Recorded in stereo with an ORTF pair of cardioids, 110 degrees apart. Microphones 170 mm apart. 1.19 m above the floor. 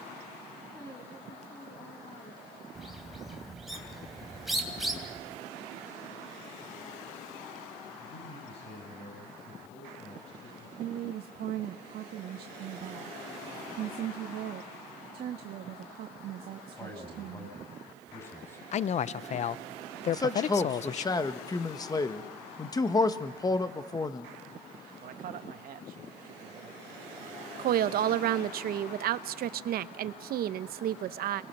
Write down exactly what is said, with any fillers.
Emily was pouring out coffee when she came back, and Cynthia Ward turned to her with a cup in his outstretched hand. I know I shall fail. Their Such prophetic hopes souls were shattered a few minutes later when two horsemen pulled up before them. When I caught up my hatch, coiled all around the tree with outstretched neck and keen and sleepless eyes.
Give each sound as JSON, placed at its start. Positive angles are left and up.
{"t": 0.7, "sound": "a woman speaking", "azimuth_deg": 10, "distance_m": 3.5}
{"t": 2.8, "sound": "a bird", "azimuth_deg": 0, "distance_m": 3.5}
{"t": 8.0, "sound": "a man speaking", "azimuth_deg": 35, "distance_m": 8.0}
{"t": 10.8, "sound": "a woman speaking", "azimuth_deg": -65, "distance_m": 1.5}
{"t": 16.8, "sound": "a man speaking", "azimuth_deg": 15, "distance_m": 8.0}
{"t": 18.7, "sound": "a man speaking", "azimuth_deg": 40, "distance_m": 0.5}
{"t": 20.1, "sound": "a man speaking", "azimuth_deg": 20, "distance_m": 1.6}
{"t": 25.0, "sound": "a man speaking", "azimuth_deg": -60, "distance_m": 1.8}
{"t": 27.6, "sound": "a woman speaking", "azimuth_deg": -60, "distance_m": 1.0}